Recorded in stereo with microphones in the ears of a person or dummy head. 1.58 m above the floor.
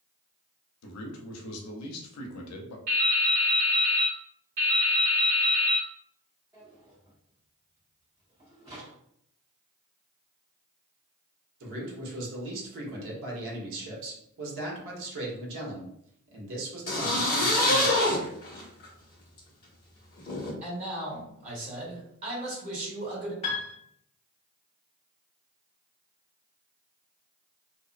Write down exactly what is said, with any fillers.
The route, which was the least frequented, but The route, which was the least frequented by the enemy's ships, was that by the Strait of Magellan, and this was the one. And now, I said, I must wish you a good...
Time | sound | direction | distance
0.8 | a man speaking | 80° left | 0.6 m
2.9 | dripping | 30° right (ahead or behind) | 1.0 m
6.5 | a drawer | 15° right (ahead or behind) | 0.7 m
11.6 | a man speaking | 75° right (ahead or behind) | 1.1 m
16.9 | a zipper | 25° left (ahead or behind) | 1.2 m
20.6 | a man speaking | 35° right (ahead or behind) | 1.4 m
23.4 | a piano | 25° left (ahead or behind) | 0.6 m